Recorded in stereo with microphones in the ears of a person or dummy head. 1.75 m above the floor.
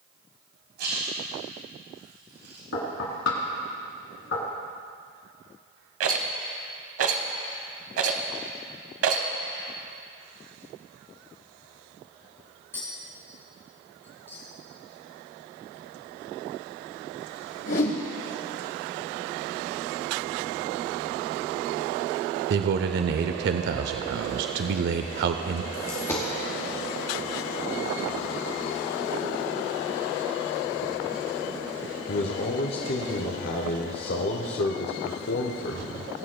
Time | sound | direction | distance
0.8 | a splash | 65° right (ahead or behind) | 3 m
2.7 | knocking | 70° left (ahead or behind) | 3 m
6.0 | a rattle | 90° right | 1.1 m
12.7 | tapping | 10° left (ahead or behind) | 3.5 m
17.6 | a whoosh | 45° left (ahead or behind) | 2.5 m
22.5 | a man speaking | 70° right (ahead or behind) | 0.5 m
25.7 | a dropped coin | 10° left (ahead or behind) | 1.3 m
32.1 | a man speaking | 55° left (ahead or behind) | 0.8 m